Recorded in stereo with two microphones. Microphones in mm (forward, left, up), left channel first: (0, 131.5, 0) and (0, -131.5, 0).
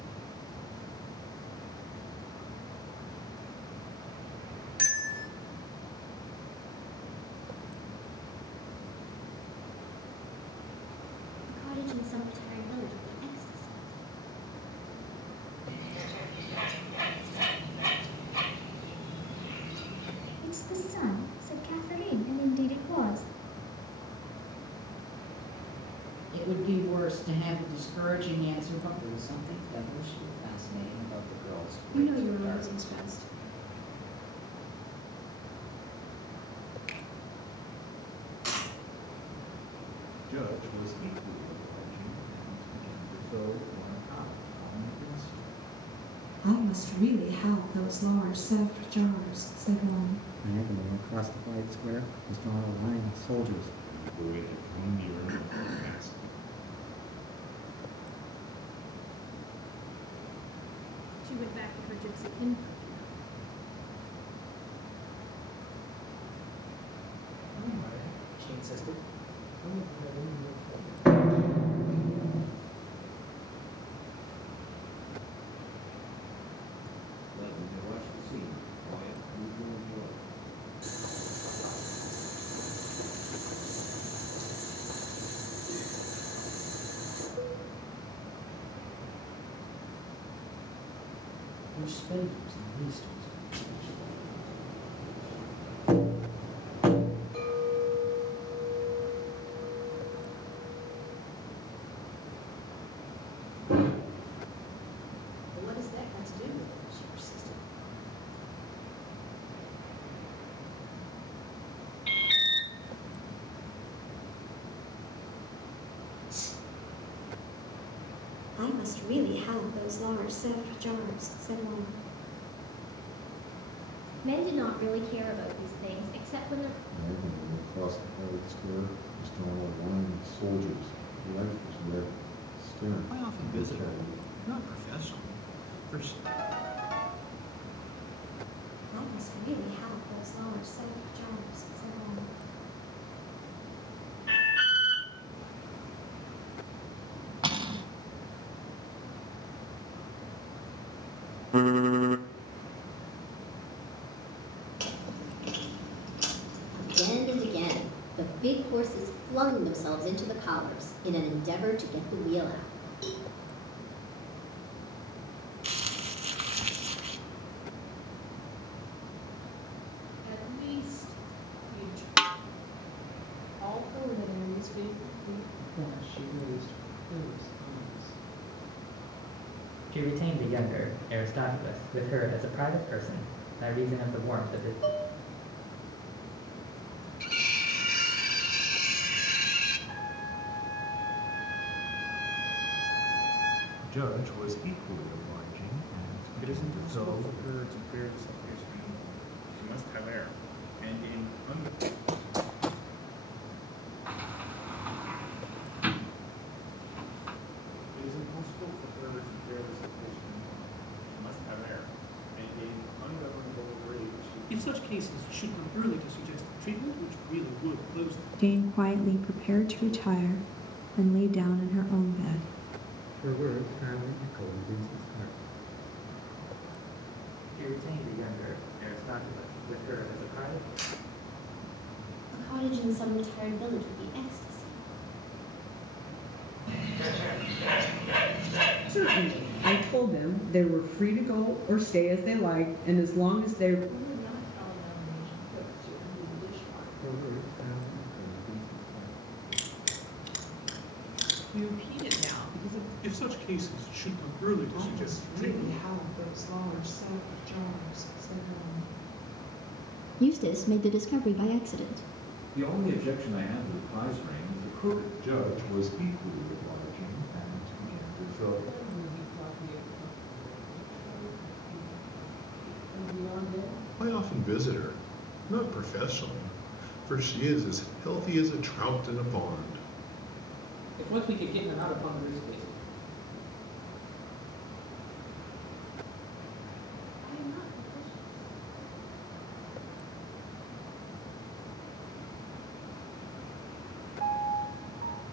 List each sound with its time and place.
4.8 s a bell: 70° right (ahead or behind), 3.5 m
11.5 s a woman speaking: 55° right (ahead or behind), 3 m
15.7 s a bird: 10° right (ahead or behind), 3.5 m
20.4 s a woman speaking: 30° left (ahead or behind), 1.4 m
26.3 s a woman speaking: 55° right (ahead or behind), 4.5 m
29.0 s a man speaking: 30° right (ahead or behind), 6.5 m
31.9 s a woman speaking: 65° right (ahead or behind), 3 m
36.9 s a finger snap: 35° right (ahead or behind), 1.4 m
38.4 s a dropped coin: 70° right (ahead or behind), 2.5 m
40.2 s a man speaking: 55° right (ahead or behind), 3 m
46.4 s a woman speaking: 60° right (ahead or behind), 4.5 m
50.4 s a man speaking: 60° right (ahead or behind), 2.0 m
53.9 s a man speaking: 50° right (ahead or behind), 3.5 m
55.3 s throat clearing: 40° left (ahead or behind), 1.6 m
61.2 s a woman speaking: 40° right (ahead or behind), 2.5 m
67.5 s a man speaking: 35° right (ahead or behind), 5.5 m
69.6 s a man speaking: 5° right (ahead or behind), 4 m
71.0 s a door slam: 5° right (ahead or behind), 2 m
77.3 s a man speaking: 50° right (ahead or behind), 5.5 m
80.8 s boiling: 70° right (ahead or behind), 4 m
87.4 s a cowbell: 65° right (ahead or behind), 3.5 m
91.8 s a man speaking: 15° right (ahead or behind), 5 m
93.5 s tapping: 20° right (ahead or behind), 8 m
97.3 s a clink: 40° right (ahead or behind), 7 m
103.7 s a thud: 75° right (ahead or behind), 4.5 m
105.5 s a man speaking: 20° right (ahead or behind), 6 m
112.1 s an alarm: 25° left (ahead or behind), 1.1 m
116.3 s cutlery clinking: 75° right (ahead or behind), 5.5 m
118.6 s a woman speaking: 60° right (ahead or behind), 3 m
124.2 s a woman speaking: 65° right (ahead or behind), 3.5 m
126.9 s a man speaking: 55° right (ahead or behind), 5 m
133.1 s a man speaking: 10° right (ahead or behind), 1.3 m
136.2 s a ringtone: 75° right (ahead or behind), 3.5 m
138.9 s a woman speaking: 55° right (ahead or behind), 5 m
144.3 s an alarm: 40° right (ahead or behind), 6 m
147.4 s cutlery clinking: 20° right (ahead or behind), 0.7 m
151.5 s typing on a keyboard: 30° right (ahead or behind), 0.5 m
154.8 s chewing: 70° right (ahead or behind), 3 m
156.7 s a woman speaking: 75° right (ahead or behind), 4 m
163.0 s a cowbell: 15° right (ahead or behind), 4 m
165.6 s crumpling: 25° right (ahead or behind), 0.7 m
170.2 s a woman speaking: 75° right (ahead or behind), 5 m
172.2 s a snare drum: 5° right (ahead or behind), 0.7 m
173.6 s a woman speaking: 30° right (ahead or behind), 5.5 m
175.6 s a woman speaking: 45° right (ahead or behind), 5 m
179.9 s a man speaking: 55° right (ahead or behind), 3.5 m
184.8 s dishes clattering: 25° left (ahead or behind), 1.2 m
187.2 s cutlery clinking: 35° left (ahead or behind), 1.0 m
189.9 s a trumpet: 60° right (ahead or behind), 6.5 m
193.8 s a man speaking: 10° right (ahead or behind), 1.6 m
196.4 s a man speaking: 40° right (ahead or behind), 2 m
201.8 s running footsteps: 40° right (ahead or behind), 0.8 m; by 202.8 s 15° left (ahead or behind), 0.6 m
204.1 s a sliding door: 5° right (ahead or behind), 0.6 m
207.9 s a man speaking: 30° right (ahead or behind), 8 m
214.5 s a man speaking: 30° left (ahead or behind), 1.7 m
218.4 s a woman speaking: 5° left (ahead or behind), 1.4 m
223.2 s a man speaking: 45° right (ahead or behind), 2.5 m
227.6 s a man speaking: 45° right (ahead or behind), 7.5 m
230.8 s a camera shutter: 60° right (ahead or behind), 4.5 m
232.3 s a woman speaking: 25° right (ahead or behind), 5.5 m
236.7 s a bird: 70° right (ahead or behind), 4.5 m
238.9 s a woman speaking: 30° right (ahead or behind), 2.5 m
243.9 s a woman speaking: 25° right (ahead or behind), 7 m
247.0 s a man speaking: 30° right (ahead or behind), 3 m
249.5 s crushing: 30° left (ahead or behind), 1.7 m
251.5 s a woman speaking: 30° right (ahead or behind), 2 m
253.0 s a man speaking: 25° left (ahead or behind), 1.9 m
254.7 s a woman speaking: 75° right (ahead or behind), 6 m
260.2 s a woman speaking: 25° left (ahead or behind), 1.3 m
262.6 s a man speaking: 60° right (ahead or behind), 6 m
265.1 s a man speaking: 55° right (ahead or behind), 6 m
268.6 s a woman speaking: 10° right (ahead or behind), 4 m
274.0 s a man speaking: 10° left (ahead or behind), 2 m
281.0 s a man speaking: 70° right (ahead or behind), 5.5 m
287.2 s a woman speaking: 45° right (ahead or behind), 7.5 m
294.2 s a piano: 35° right (ahead or behind), 0.9 m